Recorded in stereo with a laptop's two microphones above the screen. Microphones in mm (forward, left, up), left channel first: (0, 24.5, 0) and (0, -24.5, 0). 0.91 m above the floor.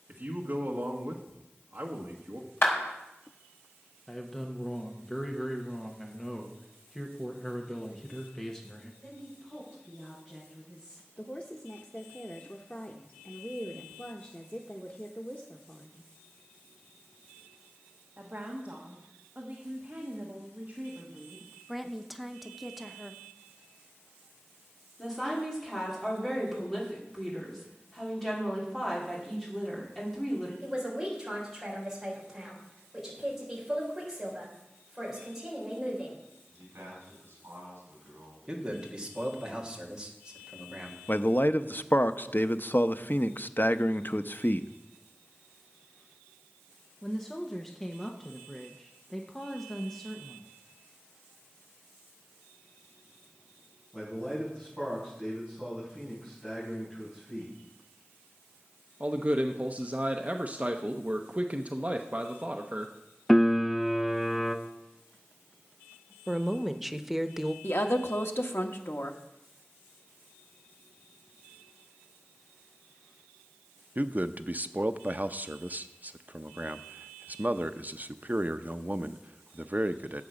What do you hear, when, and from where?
0.1 s a man speaking: 45° right (ahead or behind), 1.1 m
2.6 s a clap: 55° left (ahead or behind), 4 m
4.1 s a man speaking: 10° left (ahead or behind), 1.0 m
9.0 s a woman speaking: 15° left (ahead or behind), 4.5 m
11.2 s a woman speaking: 35° left (ahead or behind), 1.1 m
18.2 s a woman speaking: 40° right (ahead or behind), 1.3 m
21.7 s a woman speaking: centre (ahead or behind), 0.8 m
25.0 s a woman speaking: 5° left (ahead or behind), 2.5 m
30.6 s a man speaking: 10° right (ahead or behind), 3.5 m
36.5 s a man speaking: 60° right (ahead or behind), 6 m
38.5 s a man speaking: 20° right (ahead or behind), 1.7 m
41.1 s a man speaking: 45° left (ahead or behind), 0.6 m
47.0 s a woman speaking: 10° left (ahead or behind), 0.8 m
53.9 s a man speaking: 15° left (ahead or behind), 5 m
59.0 s a man speaking: 30° right (ahead or behind), 0.7 m
63.3 s a piano: 10° left (ahead or behind), 0.7 m
66.3 s a woman speaking: 5° right (ahead or behind), 0.8 m
67.6 s a woman speaking: 60° left (ahead or behind), 1.2 m
74.0 s a man speaking: 35° right (ahead or behind), 0.5 m